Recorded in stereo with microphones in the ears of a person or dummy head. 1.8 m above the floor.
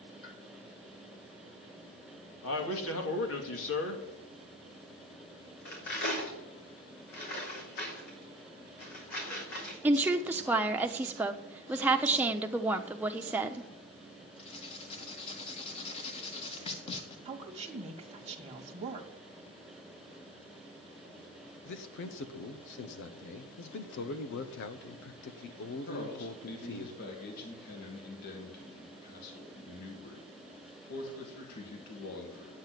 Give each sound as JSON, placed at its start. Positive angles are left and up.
{"t": 0.2, "sound": "a pop", "side_deg": 85, "distance_m": 4.0}
{"t": 2.4, "sound": "a man speaking", "side_deg": 75, "distance_m": 2.5}
{"t": 5.7, "sound": "cutlery clinking", "side_deg": 60, "distance_m": 3.5}
{"t": 9.8, "sound": "a woman speaking", "side_deg": -10, "distance_m": 1.1}
{"t": 14.4, "sound": "writing", "side_deg": 35, "distance_m": 1.9}
{"t": 17.2, "sound": "a woman speaking", "side_deg": -35, "distance_m": 1.5}
{"t": 21.6, "sound": "a man speaking", "side_deg": 65, "distance_m": 1.1}
{"t": 25.9, "sound": "a man speaking", "side_deg": 55, "distance_m": 2.5}